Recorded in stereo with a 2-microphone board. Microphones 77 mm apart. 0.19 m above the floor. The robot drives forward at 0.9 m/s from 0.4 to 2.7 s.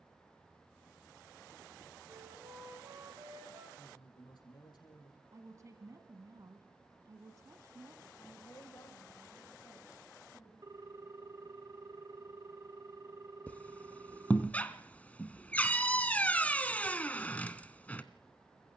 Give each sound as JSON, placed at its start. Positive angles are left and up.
{"t": 2.1, "sound": "a flute", "side_deg": -60, "distance_m": 6.0}
{"t": 3.8, "sound": "a man speaking", "side_deg": 60, "distance_m": 5.0}
{"t": 5.3, "sound": "a woman speaking", "side_deg": -45, "distance_m": 1.6}
{"t": 8.2, "sound": "a woman speaking", "side_deg": 30, "distance_m": 7.0}
{"t": 10.6, "sound": "a ringtone", "side_deg": -45, "distance_m": 1.0}
{"t": 13.5, "sound": "a squeak", "side_deg": 20, "distance_m": 0.8}